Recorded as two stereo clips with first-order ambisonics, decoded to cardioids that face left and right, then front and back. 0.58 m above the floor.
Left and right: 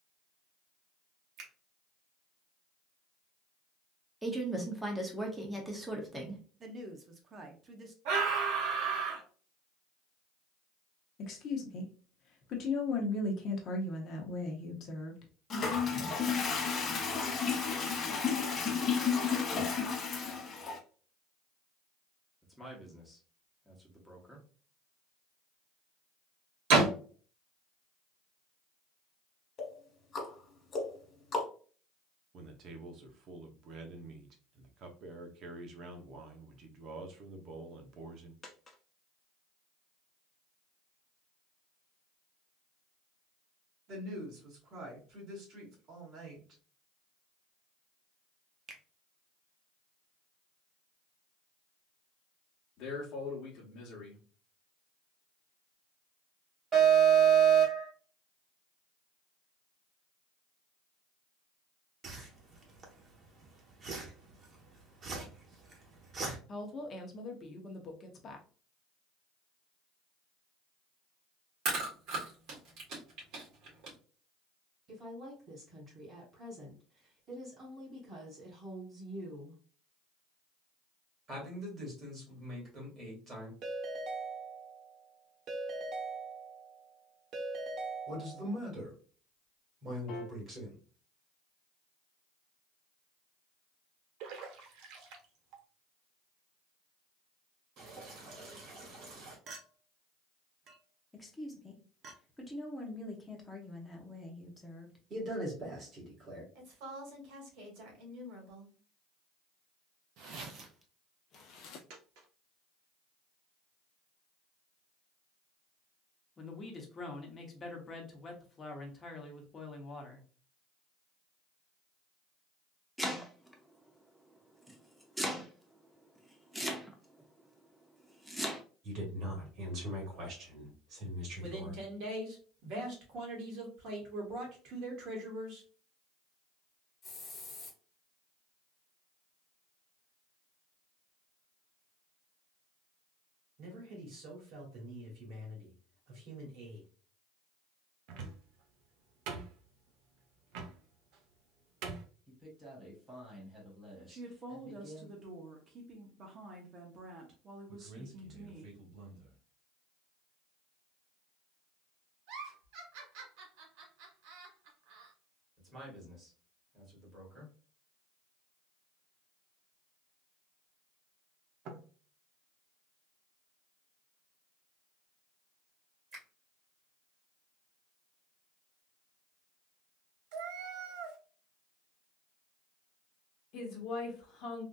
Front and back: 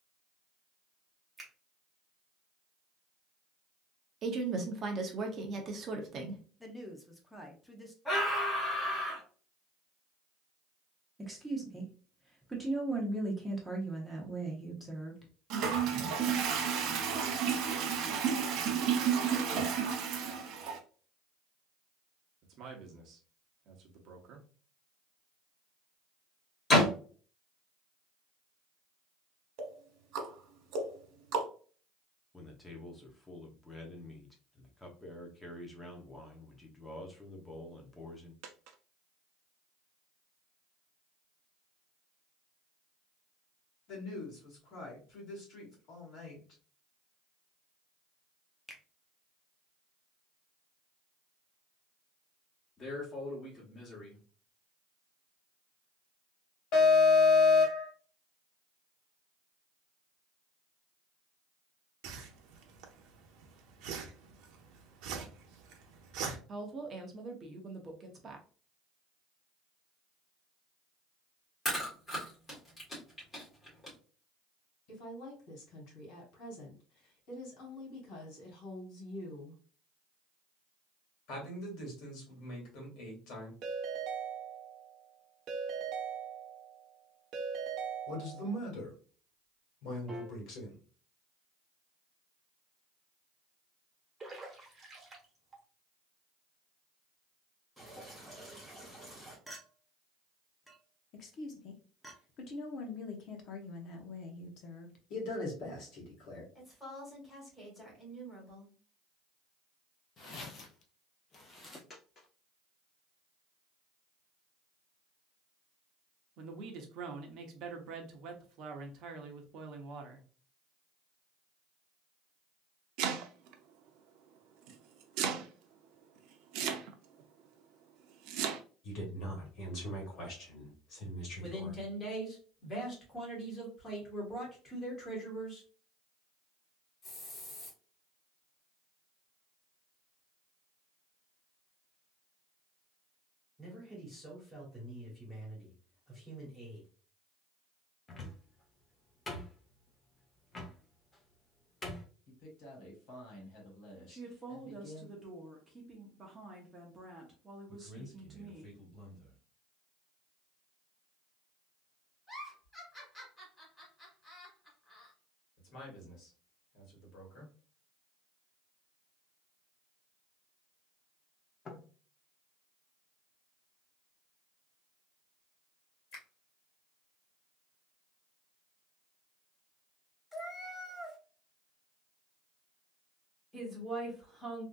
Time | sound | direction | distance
1.4 | a finger snap | 100° right | 0.9 m
4.2 | a woman speaking | 170° right | 0.7 m
6.6 | a woman speaking | 75° right | 0.6 m
8.1 | a scream | 85° right | 2 m
11.2 | a woman speaking | 100° left | 0.8 m
15.5 | a toilet flushing | 150° left | 0.7 m
22.4 | a man speaking | straight behind | 1.0 m
26.7 | a door slam | 70° right | 1.5 m
29.6 | ticking | 155° left | 1.1 m
32.3 | a man speaking | 75° right | 0.7 m
38.4 | a dropped coin | 165° left | 0.8 m
43.9 | a woman speaking | 40° right | 2 m
48.7 | a finger snap | 80° right | 0.6 m
52.8 | a man speaking | 65° left | 1.1 m
56.7 | an alarm | 25° right | 2.5 m
62.0 | a whoosh | 155° right | 0.8 m
66.5 | a woman speaking | 130° left | 0.8 m
71.7 | chewing | 70° right | 1.9 m
74.9 | a woman speaking | 30° right | 2.5 m
81.3 | a man speaking | 25° right | 2 m
83.6 | a ringtone | 135° right | 0.8 m
88.1 | a man speaking | 30° right | 2 m
90.1 | a piano | 110° left | 0.6 m
94.2 | a splash | 105° right | 1.0 m
97.8 | dripping | 90° right | 1.6 m
99.5 | a clink | 85° right | 0.7 m
101.1 | a woman speaking | 10° left | 0.8 m
105.1 | a man speaking | 25° right | 1.6 m
106.5 | a woman speaking | 80° right | 1.8 m
110.2 | footsteps | 60° right | 1.1 m
111.9 | a dropped coin | 65° right | 1.7 m
116.4 | a man speaking | 155° left | 0.9 m
123.0 | chopping | straight behind | 0.5 m
128.8 | a woman speaking | 40° right | 2.0 m
131.4 | a man speaking | 65° right | 1.7 m
137.0 | a hiss | 30° left | 1.4 m
143.6 | a man speaking | 95° right | 1.5 m
148.1 | a cupboard door | 70° right | 0.7 m
152.3 | a man speaking | 10° right | 1.8 m
154.1 | a woman speaking | 110° right | 0.8 m
157.7 | a man speaking | 70° right | 2.5 m
162.3 | a giggle | 80° right | 1.6 m
165.6 | a man speaking | 20° right | 2 m
171.7 | knocking | 60° right | 0.6 m
176.1 | a finger snap | 30° right | 2 m
180.3 | a cat meowing | 85° right | 0.9 m
183.5 | a woman speaking | 85° left | 1.3 m